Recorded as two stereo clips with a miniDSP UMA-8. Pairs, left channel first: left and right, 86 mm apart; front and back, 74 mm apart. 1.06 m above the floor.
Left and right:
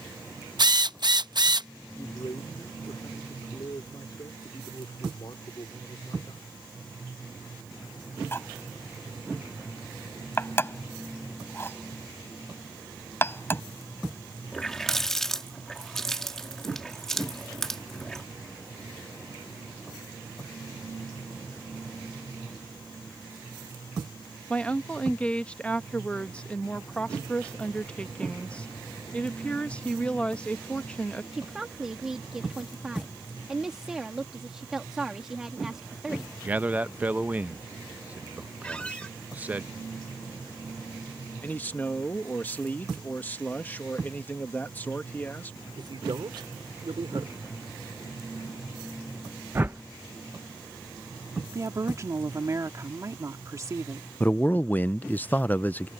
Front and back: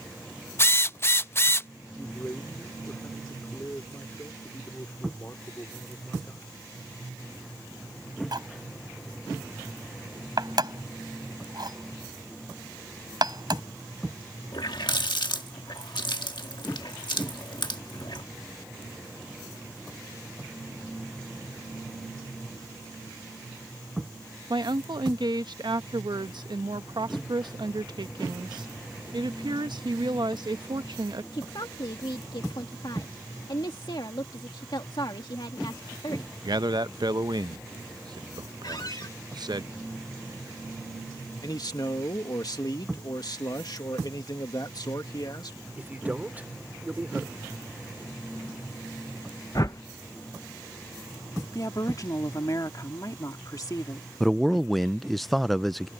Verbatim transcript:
My uncle engaged afterwards in more prosperous undertakings. It appears he realized a fortune of... He promptly agreed to give twenty-five, and Miss Sarah looked as if she felt sorry she hadn't asked for thirty. Gather that fellow in, said. Any snow, or sleet, or slush, or anything of that sort, he asked. If you don't, you'll be hurt. The Aboriginal of America might not perceive it. But a whirlwind is thought of as a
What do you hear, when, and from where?
0.6 s a drill: 60° right
2.0 s a man speaking: 60° left
8.3 s cutlery clinking: 155° left
14.5 s a running tap: 5° left
24.5 s a woman speaking: 165° left
31.3 s a woman speaking: 5° right
36.4 s a man speaking: 160° right
38.6 s a squeak: 15° left
41.4 s a man speaking: 25° left
45.8 s a man speaking: 115° right
49.5 s a whoosh: 30° right
51.5 s a woman speaking: 40° right
54.2 s a man speaking: 85° left